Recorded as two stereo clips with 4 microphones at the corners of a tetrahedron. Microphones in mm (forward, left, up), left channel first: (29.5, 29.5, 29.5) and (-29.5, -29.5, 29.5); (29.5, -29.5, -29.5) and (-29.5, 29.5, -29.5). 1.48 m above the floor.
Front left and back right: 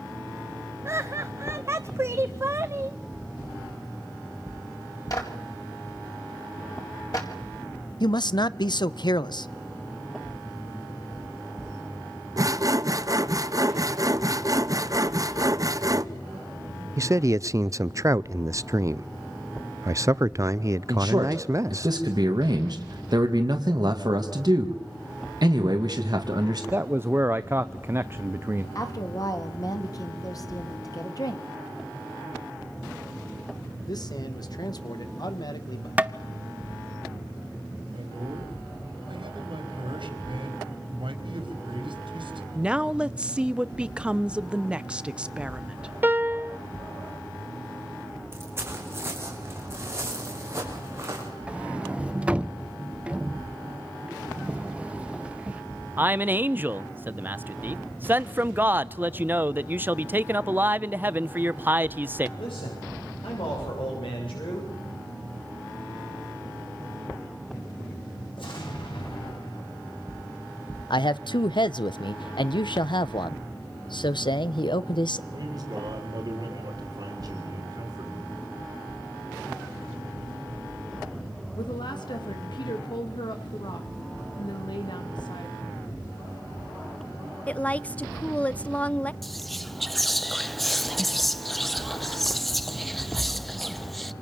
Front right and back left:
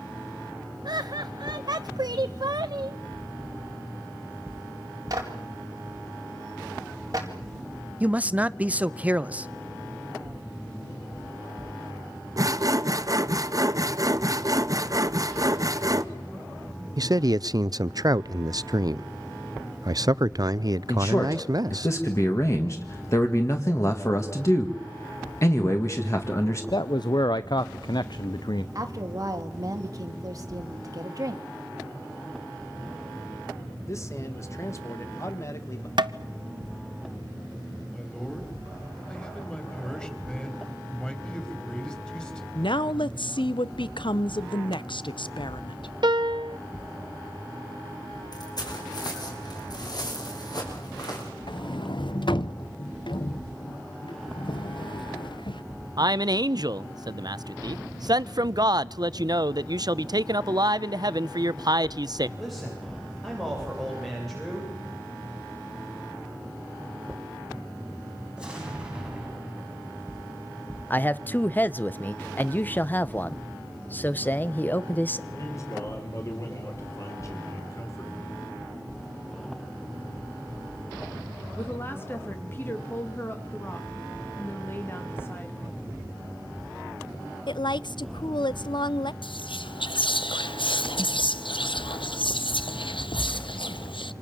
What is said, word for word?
That's pretty funny. You must not be so careless. He said he had seen some trout in the stream. By supper time, he had caught a nice mess. If this could be arranged, there would be nothing left for us to do. Anyway, we should have to understand. That was where I caught the connection between... After a while, a man became thirsty enough to get a drink. This sand was transported automatically by... Now let's see what becomes of the next experiment. I am an angel, said the master thief, sent from God to let you know that you shall be taken up alive into heaven for your piety's sake. Listen, I'm all for old man Drew. I have two heads with me, and you shall have one. So saying, he opened his... Please God, Mother women want to find Jimmy and comfort him. With a last effort, Peter pulled her up the rock, and then lay down beside her. It likes to cool its long legs.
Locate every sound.
0.8 s laughter: 170° left, 0.9 m
5.1 s a clap: 90° left, 4 m
8.0 s a man speaking: 65° left, 0.8 m
12.4 s sawing: straight behind, 1.0 m
17.0 s a man speaking: 175° left, 0.5 m
20.9 s a man speaking: 100° right, 2 m
26.7 s a man speaking: 75° right, 0.6 m
28.8 s a woman speaking: 90° left, 3 m
33.9 s a man speaking: 10° left, 2 m
36.0 s tapping: 155° left, 0.8 m
37.9 s a man speaking: 125° right, 4 m
42.5 s a woman speaking: 55° right, 0.9 m
46.0 s a piano: 160° left, 0.8 m
48.3 s footsteps: 75° right, 5 m; by 51.3 s 80° right, 6.5 m
51.5 s a sliding door: 60° right, 0.6 m
56.0 s a man speaking: 165° left, 0.7 m
62.4 s a man speaking: 45° left, 7.5 m
68.4 s an explosion: 55° left, 9.5 m
70.9 s a man speaking: 25° left, 0.9 m
75.3 s a man speaking: 95° right, 4 m
81.5 s a woman speaking: 20° left, 2.5 m
87.5 s a woman speaking: 25° right, 0.6 m
89.2 s whispering: 45° right, 1.0 m